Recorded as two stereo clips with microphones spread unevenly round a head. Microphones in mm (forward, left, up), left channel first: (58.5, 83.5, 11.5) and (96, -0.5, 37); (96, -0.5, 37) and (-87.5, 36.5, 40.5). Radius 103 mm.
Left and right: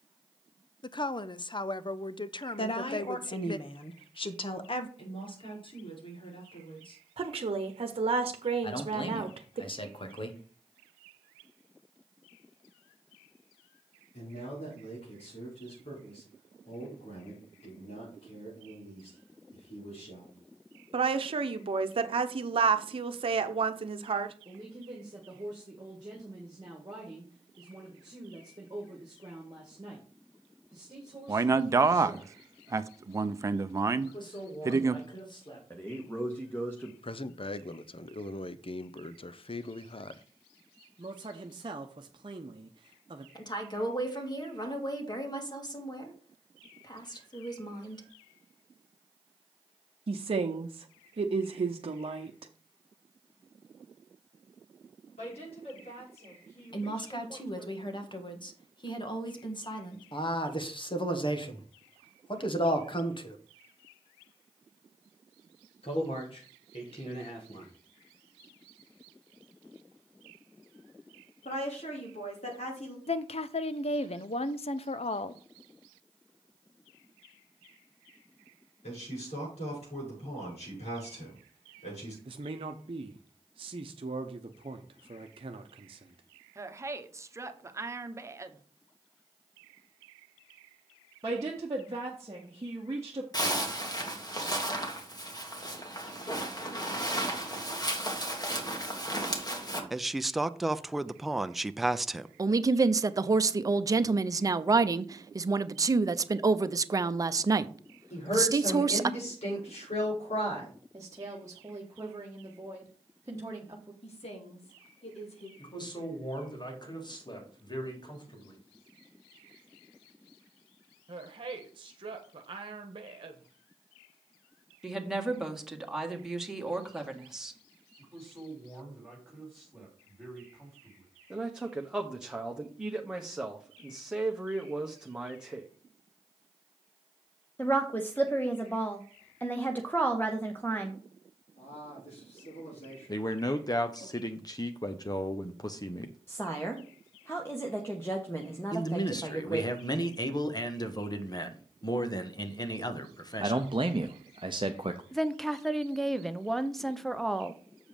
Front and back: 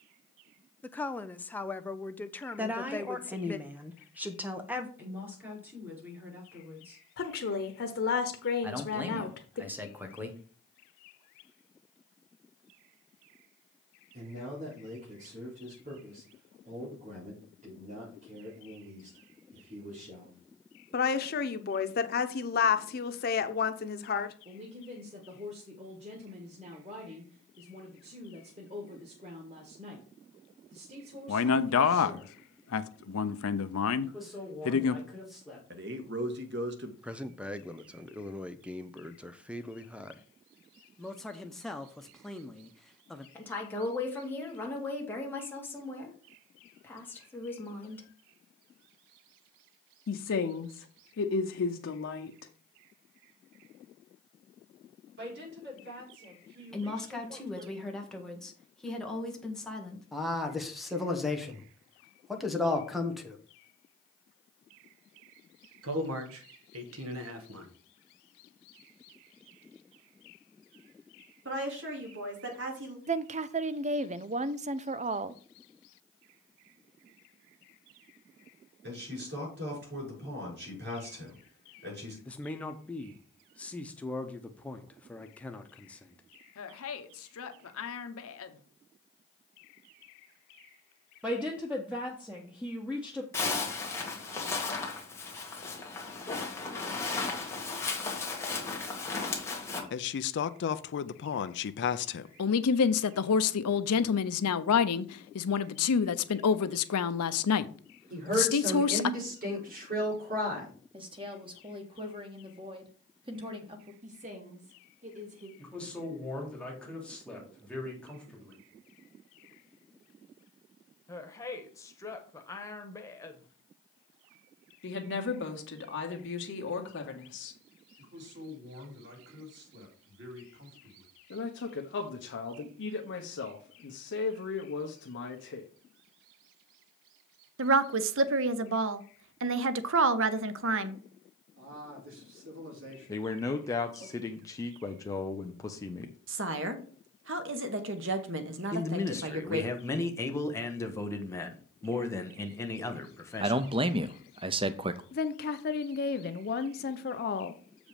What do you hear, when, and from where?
0.8 s a woman speaking: 70° left, 0.6 m
2.6 s a woman speaking: 90° left, 1.0 m
5.0 s a woman speaking: 90° left, 5.5 m
7.2 s a woman speaking: 45° right, 0.9 m
8.6 s a man speaking: 90° left, 1.4 m
14.1 s a man speaking: 120° left, 4 m
20.9 s a woman speaking: 55° right, 0.8 m
24.4 s a woman speaking: 130° right, 1.5 m
31.3 s a man speaking: 25° right, 0.5 m
34.0 s a man speaking: 80° left, 3 m
35.7 s a man speaking: 160° right, 1.2 m
37.0 s a man speaking: 85° left, 0.6 m
41.0 s a man speaking: 100° right, 0.7 m
43.4 s a woman speaking: 70° left, 2 m
50.1 s a woman speaking: 40° right, 0.7 m
55.2 s a woman speaking: 135° left, 5 m
56.7 s a woman speaking: 75° left, 1.9 m
60.1 s a man speaking: 80° left, 1.7 m
65.8 s a man speaking: 165° left, 1.7 m
71.5 s a woman speaking: 145° left, 2.5 m
73.1 s a woman speaking: 115° left, 0.6 m
78.8 s a man speaking: 135° left, 6.5 m
82.2 s a man speaking: 95° right, 0.7 m
86.5 s a woman speaking: 5° right, 1.1 m
91.2 s a woman speaking: 110° right, 0.8 m
93.3 s a zipper: 65° left, 1.9 m
99.9 s a man speaking: 15° left, 0.5 m
102.4 s a woman speaking: 20° right, 0.7 m
108.1 s a woman speaking: 125° left, 4.5 m
110.9 s a woman speaking: 130° right, 1.0 m
114.0 s a woman speaking: 115° left, 2.5 m
115.6 s a man speaking: 75° left, 3 m
121.1 s a woman speaking: 85° right, 1.1 m
124.8 s a woman speaking: 15° left, 1.7 m
128.0 s a man speaking: 155° right, 2.5 m
131.3 s a man speaking: 15° left, 1.1 m
137.6 s a woman speaking: 165° right, 0.7 m
141.6 s a man speaking: 145° left, 3.5 m
143.1 s a man speaking: 60° left, 0.7 m
146.3 s a woman speaking: 160° right, 1.2 m
148.7 s a man speaking: 65° left, 1.1 m
153.4 s a man speaking: 125° right, 0.5 m
155.1 s a woman speaking: 15° left, 0.6 m